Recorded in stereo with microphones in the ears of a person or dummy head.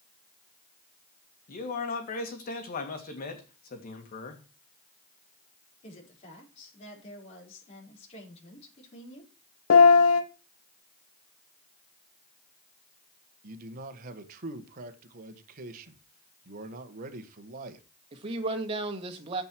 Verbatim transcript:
You are not very substantial, I must admit, said the Emperor. Is it the fact that there was an estrangement between you? You do not have a true practical education. You are not ready for life. If we run down this black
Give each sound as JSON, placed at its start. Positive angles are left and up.
{"t": 1.5, "sound": "a man speaking", "side_deg": 45, "distance_m": 2.5}
{"t": 5.8, "sound": "a woman speaking", "side_deg": 40, "distance_m": 5.0}
{"t": 9.7, "sound": "a piano", "side_deg": 80, "distance_m": 1.2}
{"t": 13.4, "sound": "a man speaking", "side_deg": -50, "distance_m": 1.5}
{"t": 18.1, "sound": "a man speaking", "side_deg": -30, "distance_m": 1.8}